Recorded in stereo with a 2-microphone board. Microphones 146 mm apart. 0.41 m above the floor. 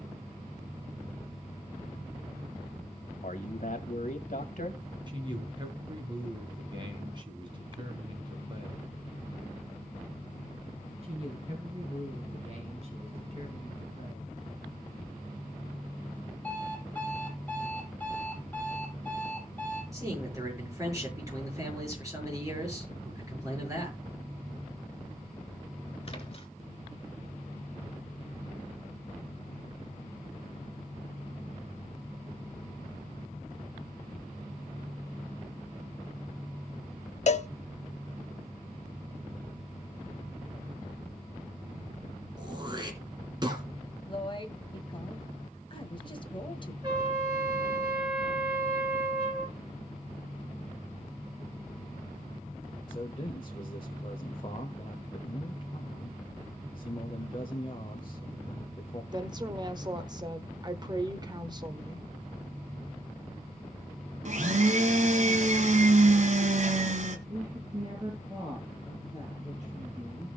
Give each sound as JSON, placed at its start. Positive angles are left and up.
{"t": 3.2, "sound": "a man speaking", "side_deg": 65, "distance_m": 1.8}
{"t": 5.1, "sound": "a man speaking", "side_deg": -35, "distance_m": 3.0}
{"t": 11.0, "sound": "a man speaking", "side_deg": -45, "distance_m": 3.5}
{"t": 16.4, "sound": "an alarm clock", "side_deg": 10, "distance_m": 8.0}
{"t": 19.9, "sound": "a man speaking", "side_deg": -20, "distance_m": 8.0}
{"t": 26.1, "sound": "a splash", "side_deg": 40, "distance_m": 3.0}
{"t": 37.3, "sound": "a cowbell", "side_deg": 50, "distance_m": 0.6}
{"t": 42.4, "sound": "throat clearing", "side_deg": -30, "distance_m": 2.5}
{"t": 44.0, "sound": "a woman speaking", "side_deg": 35, "distance_m": 2.0}
{"t": 46.8, "sound": "a trumpet", "side_deg": -25, "distance_m": 6.0}
{"t": 52.9, "sound": "a man speaking", "side_deg": 40, "distance_m": 1.6}
{"t": 59.1, "sound": "a woman speaking", "side_deg": -30, "distance_m": 1.3}
{"t": 64.2, "sound": "a blender", "side_deg": -55, "distance_m": 1.2}
{"t": 67.3, "sound": "a woman speaking", "side_deg": -25, "distance_m": 5.5}